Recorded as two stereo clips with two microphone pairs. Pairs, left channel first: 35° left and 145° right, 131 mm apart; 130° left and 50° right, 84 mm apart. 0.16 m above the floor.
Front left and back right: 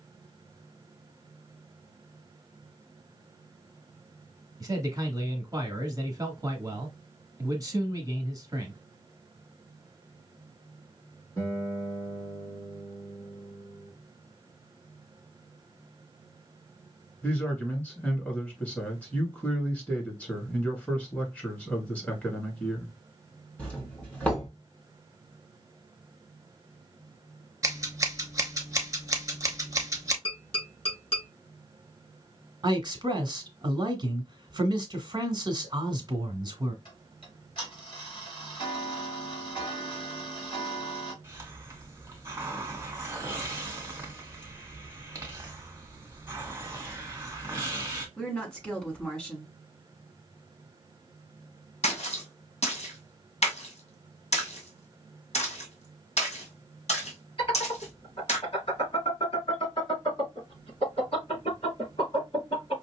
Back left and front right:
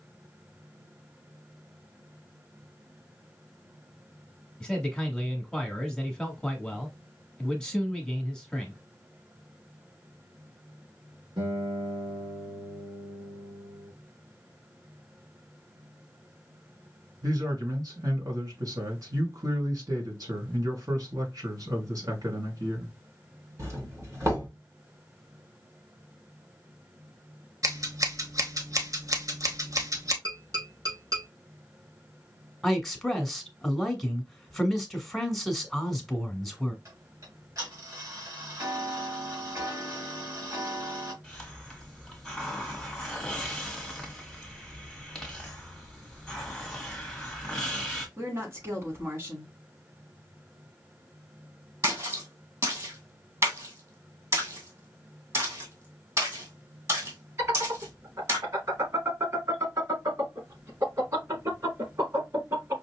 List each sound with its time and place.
4.6 s a man speaking: 155° right, 1.2 m
11.4 s a guitar: 35° right, 3 m
17.2 s a man speaking: 45° right, 2 m
23.6 s a doorbell: 40° right, 1.9 m
27.6 s scissors: 90° right, 1.0 m
30.2 s tapping: 5° right, 4 m
32.6 s a man speaking: 140° right, 1.2 m
36.9 s ticking: 10° right, 3 m
41.2 s a hiss: 155° right, 1.6 m
48.2 s a woman speaking: 45° right, 1.7 m
51.8 s a splash: straight ahead, 2.0 m
57.4 s laughter: 5° right, 3 m